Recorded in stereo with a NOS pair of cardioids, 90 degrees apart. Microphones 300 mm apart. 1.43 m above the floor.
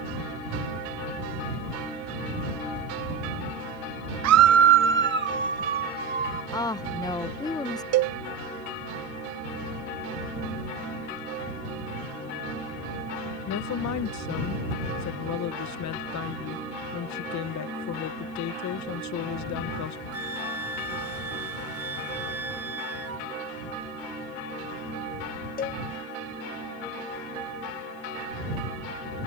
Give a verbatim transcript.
Oh, no, we were mis- Never mind, son, said Mother De Smet kindly when she came back for her potatoes and saw his downcast.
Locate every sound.
4.2 s a scream: 65° right; by 6.4 s 30° right
6.5 s a woman speaking: 10° left
7.9 s a cowbell: 60° right
13.5 s a woman speaking: 65° left
20.1 s a flute: 50° right
25.6 s a cowbell: 30° left